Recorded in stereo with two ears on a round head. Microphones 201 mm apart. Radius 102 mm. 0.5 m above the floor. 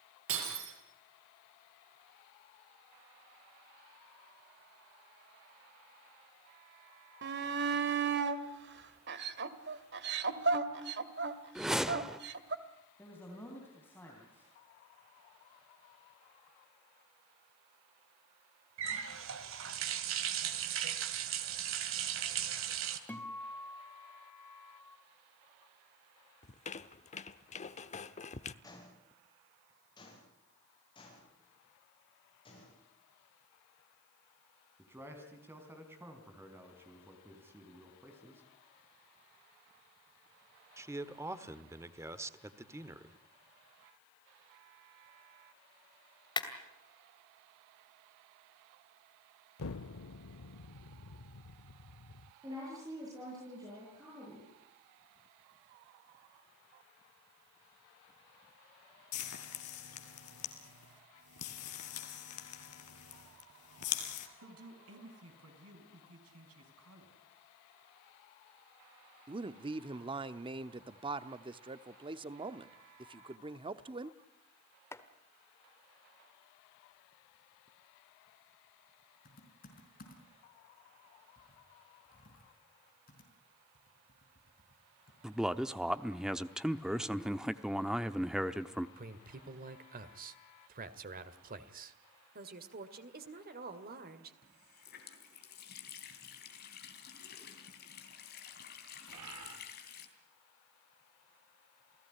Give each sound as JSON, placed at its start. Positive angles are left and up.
{"t": 0.3, "sound": "breaking glass", "side_deg": -75, "distance_m": 7.0}
{"t": 7.2, "sound": "a shout", "side_deg": -50, "distance_m": 2.0}
{"t": 11.6, "sound": "a whoosh", "side_deg": 0, "distance_m": 0.8}
{"t": 13.0, "sound": "a man speaking", "side_deg": 10, "distance_m": 3.5}
{"t": 18.8, "sound": "a running tap", "side_deg": -65, "distance_m": 2.0}
{"t": 23.1, "sound": "a guitar", "side_deg": 10, "distance_m": 1.6}
{"t": 26.4, "sound": "a squeak", "side_deg": 35, "distance_m": 0.9}
{"t": 28.6, "sound": "footsteps", "side_deg": 15, "distance_m": 5.0}
{"t": 34.8, "sound": "a man speaking", "side_deg": -10, "distance_m": 4.0}
{"t": 40.8, "sound": "a man speaking", "side_deg": -15, "distance_m": 1.3}
{"t": 46.4, "sound": "a clap", "side_deg": 20, "distance_m": 2.5}
{"t": 49.6, "sound": "an explosion", "side_deg": 75, "distance_m": 0.7}
{"t": 52.4, "sound": "a woman speaking", "side_deg": -15, "distance_m": 8.5}
{"t": 59.1, "sound": "frying", "side_deg": 75, "distance_m": 2.5}
{"t": 64.4, "sound": "a man speaking", "side_deg": -75, "distance_m": 5.0}
{"t": 69.3, "sound": "a man speaking", "side_deg": -25, "distance_m": 0.8}
{"t": 74.9, "sound": "chopping", "side_deg": 10, "distance_m": 1.1}
{"t": 79.2, "sound": "typing on a keyboard", "side_deg": 40, "distance_m": 5.0}
{"t": 85.2, "sound": "a man speaking", "side_deg": -5, "distance_m": 0.8}
{"t": 89.0, "sound": "a man speaking", "side_deg": -45, "distance_m": 1.5}
{"t": 92.3, "sound": "a woman speaking", "side_deg": -45, "distance_m": 2.0}
{"t": 94.4, "sound": "a running tap", "side_deg": 45, "distance_m": 3.0}
{"t": 99.1, "sound": "a bird", "side_deg": -90, "distance_m": 4.5}